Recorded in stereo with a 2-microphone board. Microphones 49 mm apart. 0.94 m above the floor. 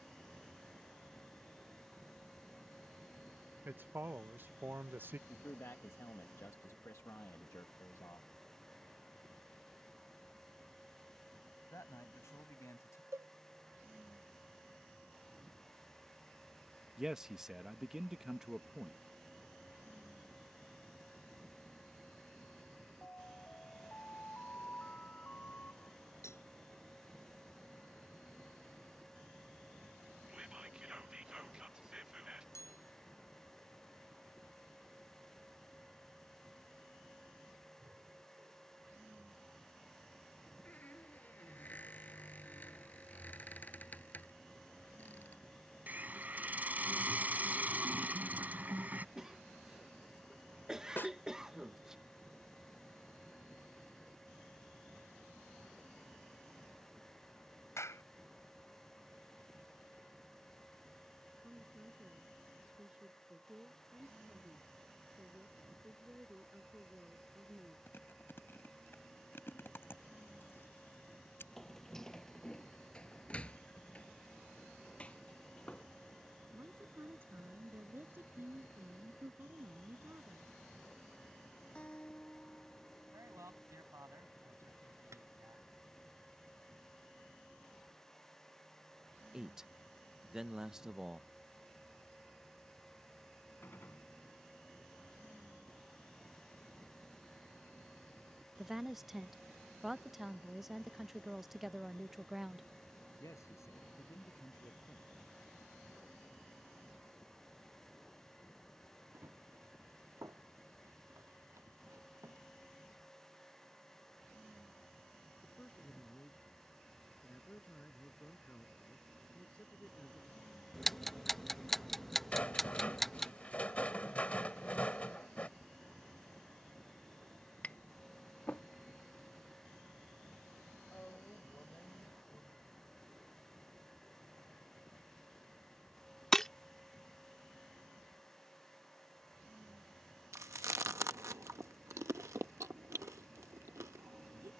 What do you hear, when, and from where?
3.6 s a man speaking: 45° right (ahead or behind)
5.3 s a man speaking: 70° left (ahead or behind)
11.7 s a man speaking: 80° left
13.1 s a cowbell: 80° right
17.0 s a man speaking: 10° right (ahead or behind)
23.0 s an alarm: 35° left (ahead or behind)
26.2 s a cowbell: 70° left (ahead or behind)
30.3 s whispering: 15° right (ahead or behind)
32.5 s a chime: 85° left
37.8 s breathing: 55° right (ahead or behind)
40.6 s a squeak: 40° left (ahead or behind)
45.9 s a hiss: 30° right (ahead or behind)
49.1 s a cough: 10° right (ahead or behind)
51.0 s a snare drum: 50° left (ahead or behind)
57.8 s a clap: 75° left (ahead or behind)
61.4 s a woman speaking: 20° right (ahead or behind)
67.9 s chewing: 50° left (ahead or behind)
71.6 s footsteps: 5° left (ahead or behind); by 75.8 s 25° left (ahead or behind)
76.5 s a woman speaking: 40° right (ahead or behind)
81.8 s a guitar: 25° left (ahead or behind)
83.1 s a man speaking: 80° right
85.1 s tapping: 75° right (ahead or behind)
89.3 s a man speaking: 10° right (ahead or behind)
93.6 s a gunshot: 50° left (ahead or behind)
98.6 s a woman speaking: centre (ahead or behind)
103.2 s a man speaking: 85° left
109.1 s running footsteps: 50° right (ahead or behind); by 112.4 s 85° right
115.4 s a man speaking: 25° left (ahead or behind)
120.7 s ticking: 5° left (ahead or behind)
122.3 s a rattle: 30° left (ahead or behind)
125.6 s a thud: 85° right
127.6 s tapping: 35° left (ahead or behind)
130.9 s a woman speaking: 35° left (ahead or behind)
136.3 s breaking glass: 5° left (ahead or behind)
140.3 s chewing: 75° right (ahead or behind)